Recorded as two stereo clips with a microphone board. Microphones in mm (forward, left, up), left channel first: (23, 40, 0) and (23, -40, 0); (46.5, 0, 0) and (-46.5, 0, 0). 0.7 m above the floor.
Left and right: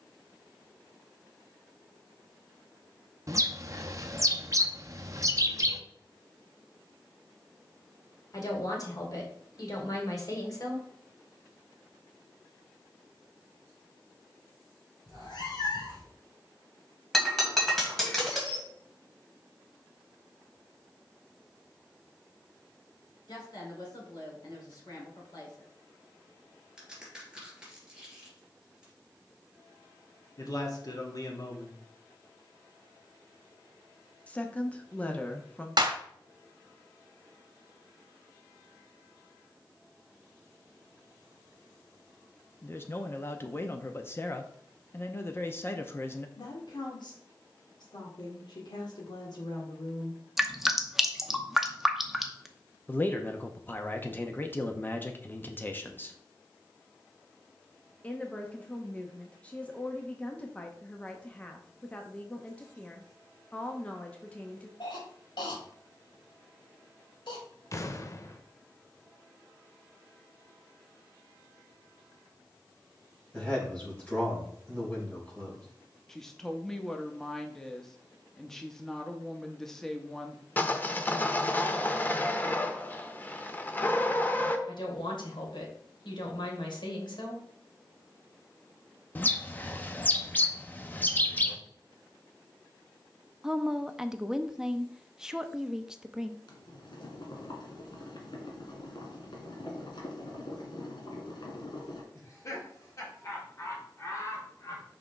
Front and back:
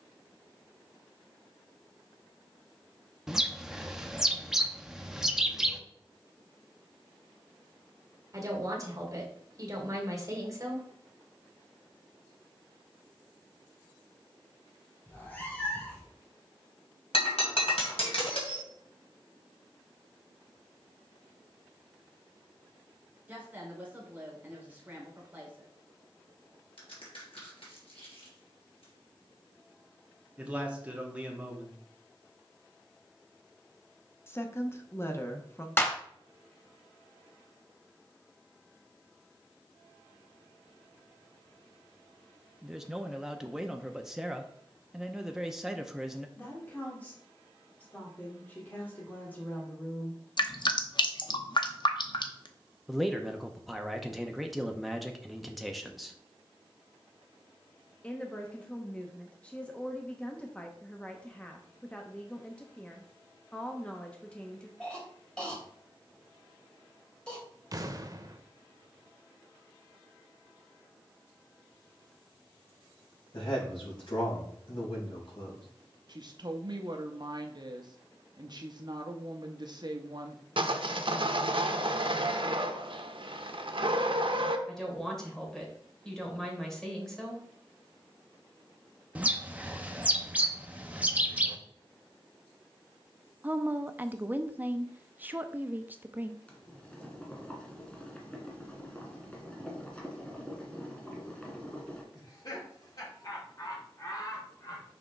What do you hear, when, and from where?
3.3 s a bird: 100° right, 0.6 m
8.3 s a woman speaking: 130° left, 2 m
15.1 s a cat meowing: 70° left, 3 m
17.1 s breaking glass: 5° left, 2.5 m
23.3 s a woman speaking: 110° left, 3 m
26.8 s a crack: 10° right, 3 m
30.4 s a man speaking: 105° left, 1.5 m
34.3 s a woman speaking: 35° left, 0.8 m
35.8 s a clap: 65° right, 1.2 m
42.6 s a man speaking: 100° left, 0.6 m
46.4 s a woman speaking: 70° left, 1.7 m
50.4 s dripping: 5° right, 0.8 m
52.9 s a man speaking: 95° left, 0.6 m
58.0 s a woman speaking: 55° left, 0.8 m
64.8 s a cough: 80° left, 3.5 m
67.7 s an explosion: 135° left, 0.6 m
73.3 s a man speaking: 15° left, 4 m
76.1 s a woman speaking: 170° left, 0.8 m
80.6 s sawing: 155° left, 0.7 m
84.7 s a woman speaking: 85° left, 2 m
89.2 s a bird: 125° left, 0.7 m
93.4 s a woman speaking: 160° right, 0.5 m
96.5 s boiling: 75° left, 1.7 m
102.1 s laughter: 45° left, 2 m